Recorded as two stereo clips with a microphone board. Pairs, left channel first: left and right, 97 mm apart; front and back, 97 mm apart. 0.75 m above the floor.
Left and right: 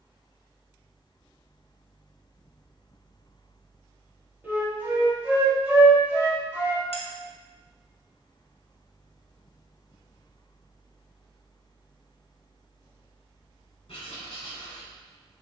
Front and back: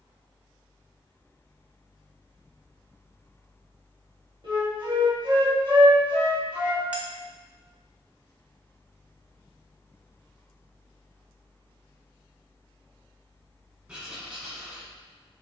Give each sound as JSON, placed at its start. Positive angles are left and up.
{"t": 4.4, "sound": "a flute", "azimuth_deg": -160, "distance_m": 1.3}
{"t": 6.9, "sound": "cutlery clinking", "azimuth_deg": 100, "distance_m": 0.6}
{"t": 13.9, "sound": "writing", "azimuth_deg": 105, "distance_m": 1.4}